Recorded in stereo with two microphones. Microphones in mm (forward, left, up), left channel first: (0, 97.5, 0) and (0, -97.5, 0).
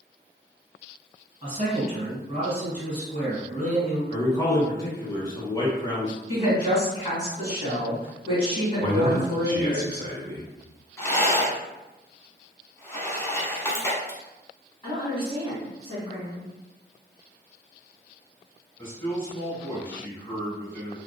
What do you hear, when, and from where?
1.4 s a man speaking: 40° right (ahead or behind), 1.4 m
4.1 s a man speaking: 20° left (ahead or behind), 1.1 m
6.3 s a woman speaking: 20° left (ahead or behind), 1.5 m
8.8 s a man speaking: 25° left (ahead or behind), 1.3 m
11.0 s a rattle: 15° left (ahead or behind), 0.6 m
14.8 s a woman speaking: 20° left (ahead or behind), 1.4 m
18.8 s a man speaking: 15° left (ahead or behind), 1.5 m